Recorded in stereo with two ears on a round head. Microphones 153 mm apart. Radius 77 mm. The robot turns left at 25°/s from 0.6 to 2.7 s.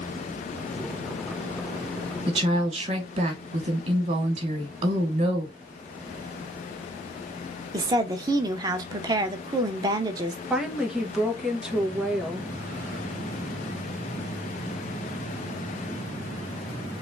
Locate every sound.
2.3 s a woman speaking: 30° right (ahead or behind), 1.3 m; by 5.5 s 40° right (ahead or behind), 1.3 m
7.7 s a woman speaking: 25° right (ahead or behind), 0.5 m
10.5 s a woman speaking: 5° right (ahead or behind), 0.9 m